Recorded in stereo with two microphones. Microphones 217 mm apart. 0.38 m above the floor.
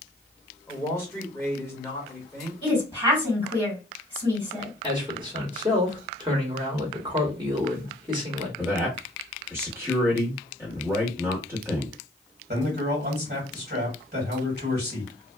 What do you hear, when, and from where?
0.7 s a man speaking: 10° left (ahead or behind), 1.3 m
2.6 s a woman speaking: 25° right (ahead or behind), 2.5 m
4.8 s a man speaking: 20° right (ahead or behind), 1.2 m
8.6 s a man speaking: 10° right (ahead or behind), 1.4 m
12.5 s a man speaking: 50° right (ahead or behind), 2 m